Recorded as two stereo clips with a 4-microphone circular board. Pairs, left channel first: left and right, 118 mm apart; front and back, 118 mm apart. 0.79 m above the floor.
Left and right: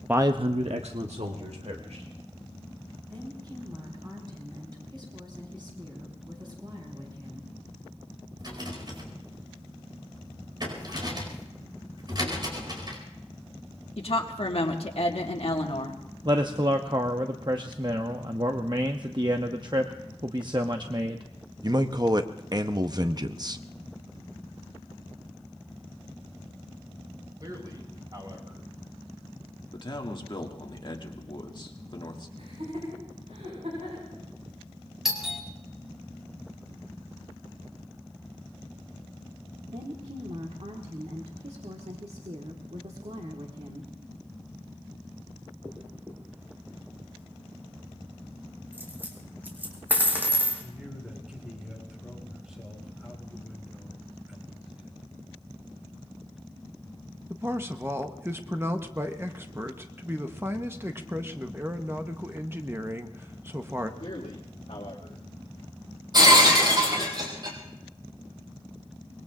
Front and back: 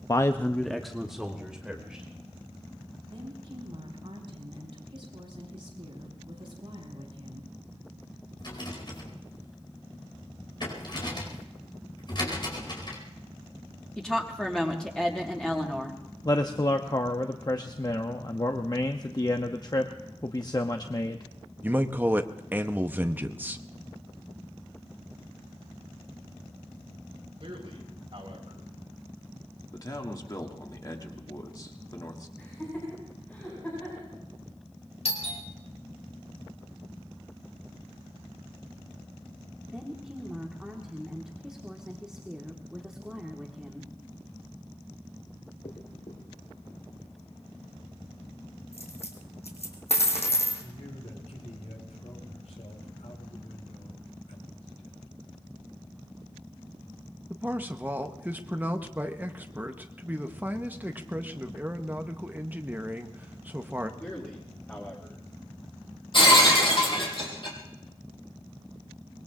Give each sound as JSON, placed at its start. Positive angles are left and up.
{"t": 0.1, "sound": "a man speaking", "azimuth_deg": -25, "distance_m": 0.5}
{"t": 3.1, "sound": "a woman speaking", "azimuth_deg": -135, "distance_m": 6.5}
{"t": 8.4, "sound": "a rattle", "azimuth_deg": -45, "distance_m": 4.5}
{"t": 14.0, "sound": "a woman speaking", "azimuth_deg": 85, "distance_m": 1.5}
{"t": 16.2, "sound": "a man speaking", "azimuth_deg": -50, "distance_m": 0.7}
{"t": 21.6, "sound": "a man speaking", "azimuth_deg": -115, "distance_m": 0.8}
{"t": 27.4, "sound": "a man speaking", "azimuth_deg": -145, "distance_m": 4.5}
{"t": 29.7, "sound": "a man speaking", "azimuth_deg": 50, "distance_m": 2.0}
{"t": 32.4, "sound": "laughter", "azimuth_deg": -75, "distance_m": 6.0}
{"t": 35.0, "sound": "a doorbell", "azimuth_deg": -5, "distance_m": 2.5}
{"t": 39.7, "sound": "a woman speaking", "azimuth_deg": -100, "distance_m": 1.7}
{"t": 45.6, "sound": "a dropped coin", "azimuth_deg": -15, "distance_m": 3.0}
{"t": 50.6, "sound": "a man speaking", "azimuth_deg": -10, "distance_m": 4.5}
{"t": 57.3, "sound": "a man speaking", "azimuth_deg": -125, "distance_m": 0.9}
{"t": 64.0, "sound": "a man speaking", "azimuth_deg": 70, "distance_m": 2.0}
{"t": 66.1, "sound": "breaking glass", "azimuth_deg": -40, "distance_m": 4.0}